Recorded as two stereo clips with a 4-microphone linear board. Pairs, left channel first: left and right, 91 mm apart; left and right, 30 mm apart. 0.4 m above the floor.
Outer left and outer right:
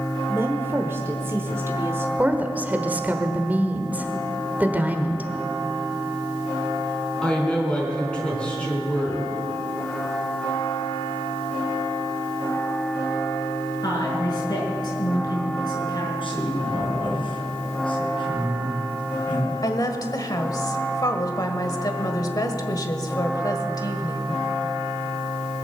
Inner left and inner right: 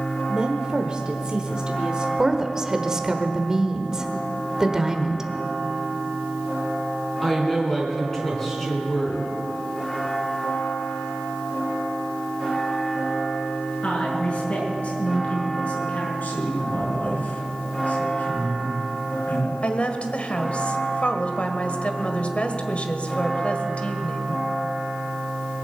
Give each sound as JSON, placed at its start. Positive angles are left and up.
{"t": 0.3, "sound": "a woman speaking", "side_deg": -30, "distance_m": 1.1}
{"t": 2.2, "sound": "a woman speaking", "side_deg": -20, "distance_m": 1.3}
{"t": 7.2, "sound": "a woman speaking", "side_deg": 10, "distance_m": 4.0}
{"t": 13.8, "sound": "a woman speaking", "side_deg": 50, "distance_m": 6.0}
{"t": 16.2, "sound": "a woman speaking", "side_deg": 65, "distance_m": 5.5}
{"t": 19.6, "sound": "a woman speaking", "side_deg": 45, "distance_m": 1.4}